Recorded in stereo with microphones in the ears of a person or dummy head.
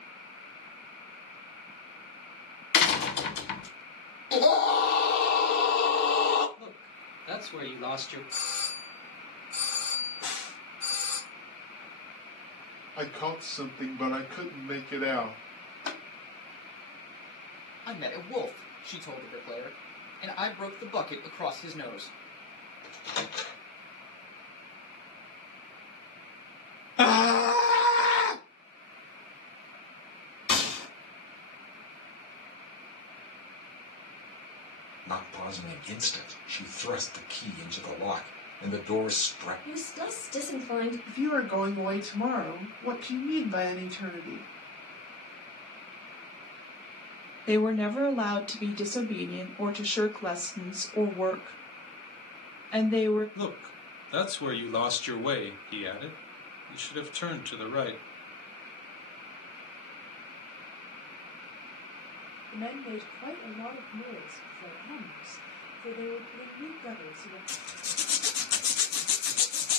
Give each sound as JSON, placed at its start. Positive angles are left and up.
{"t": 2.7, "sound": "a door slam", "side_deg": 60, "distance_m": 1.1}
{"t": 4.3, "sound": "a scream", "side_deg": 55, "distance_m": 1.0}
{"t": 6.6, "sound": "a man speaking", "side_deg": 60, "distance_m": 1.2}
{"t": 8.3, "sound": "a doorbell", "side_deg": 55, "distance_m": 1.2}
{"t": 10.2, "sound": "a crack", "side_deg": 70, "distance_m": 1.1}
{"t": 13.0, "sound": "a man speaking", "side_deg": 10, "distance_m": 1.0}
{"t": 15.9, "sound": "tapping", "side_deg": 70, "distance_m": 1.8}
{"t": 17.9, "sound": "a man speaking", "side_deg": 20, "distance_m": 0.9}
{"t": 22.8, "sound": "a microwave", "side_deg": 60, "distance_m": 1.5}
{"t": 27.0, "sound": "a scream", "side_deg": 70, "distance_m": 0.7}
{"t": 30.5, "sound": "a gunshot", "side_deg": 65, "distance_m": 2.0}
{"t": 35.0, "sound": "a man speaking", "side_deg": 40, "distance_m": 1.4}
{"t": 39.6, "sound": "a woman speaking", "side_deg": 80, "distance_m": 1.7}
{"t": 41.1, "sound": "a woman speaking", "side_deg": 65, "distance_m": 1.8}
{"t": 47.5, "sound": "a woman speaking", "side_deg": 10, "distance_m": 0.8}
{"t": 53.4, "sound": "a man speaking", "side_deg": 85, "distance_m": 0.9}
{"t": 62.5, "sound": "a woman speaking", "side_deg": 30, "distance_m": 0.6}
{"t": 67.5, "sound": "a zipper", "side_deg": 70, "distance_m": 0.8}